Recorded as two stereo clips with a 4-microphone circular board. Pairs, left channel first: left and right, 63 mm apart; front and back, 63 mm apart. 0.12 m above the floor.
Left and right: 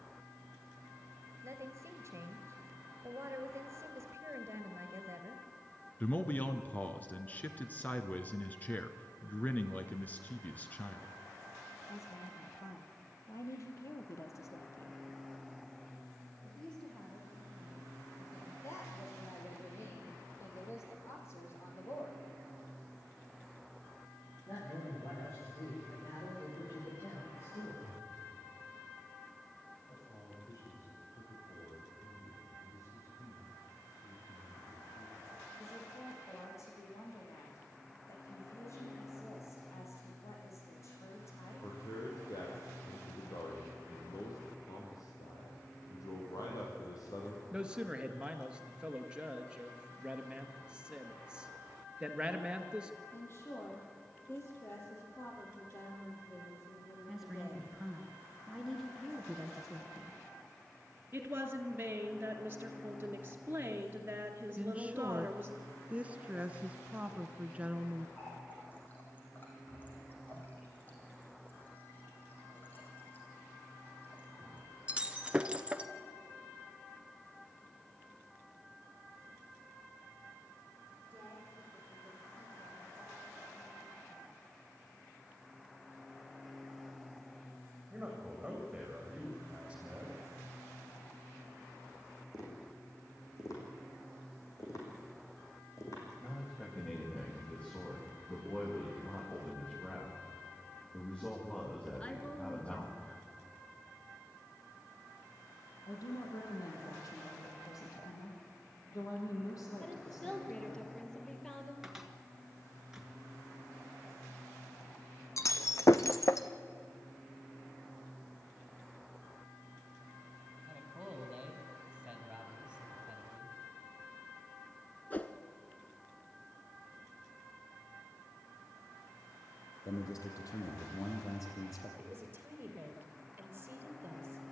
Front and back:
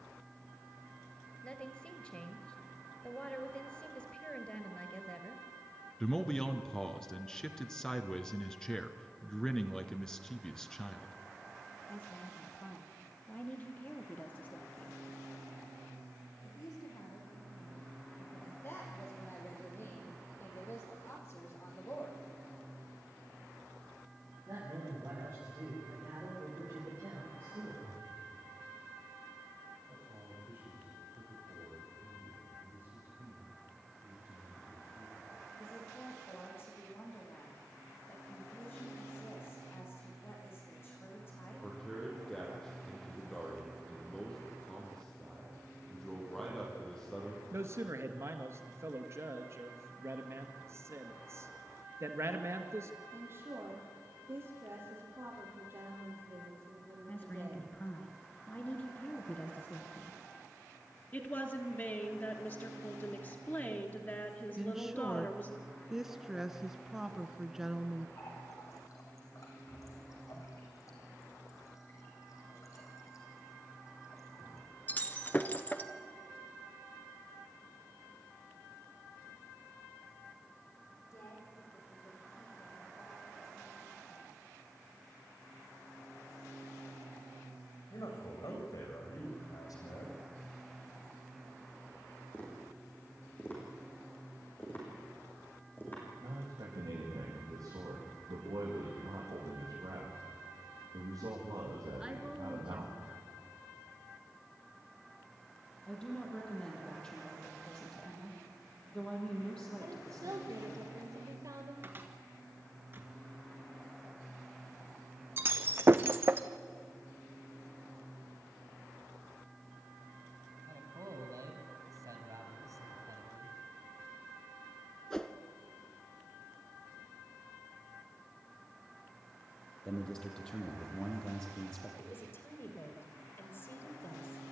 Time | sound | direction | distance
1.4 | a woman speaking | 70° right | 2.0 m
6.0 | a man speaking | 70° left | 1.3 m
11.9 | a woman speaking | 60° left | 2.5 m
16.4 | a woman speaking | 10° left | 6 m
18.6 | a woman speaking | 45° left | 5 m
24.5 | a man speaking | 120° left | 8 m
29.9 | a man speaking | 125° left | 10 m
35.6 | a woman speaking | 50° left | 6.5 m
41.6 | a man speaking | 80° left | 5 m
47.5 | a man speaking | 160° right | 1.8 m
53.1 | a woman speaking | 135° left | 4.5 m
57.1 | a woman speaking | 10° right | 1.7 m
61.1 | a woman speaking | 45° right | 2 m
64.6 | a woman speaking | 110° right | 1.1 m
68.2 | a running tap | 30° left | 4 m
74.9 | breaking glass | 40° right | 1.0 m
81.0 | a woman speaking | 25° left | 7 m
87.9 | a man speaking | 15° right | 6 m
92.3 | tapping | 55° left | 5.5 m
96.2 | a man speaking | 160° left | 5.5 m
102.0 | a woman speaking | 125° left | 1.7 m
105.9 | a woman speaking | 75° left | 4.5 m
109.8 | a woman speaking | 165° left | 3 m
111.8 | a cupboard door | 170° right | 1.8 m
115.4 | breaking glass | 125° left | 0.9 m
120.7 | a man speaking | 165° right | 3.5 m
125.1 | a whoosh | 65° left | 0.7 m
129.8 | a man speaking | 75° left | 4 m
132.0 | a woman speaking | 40° right | 3 m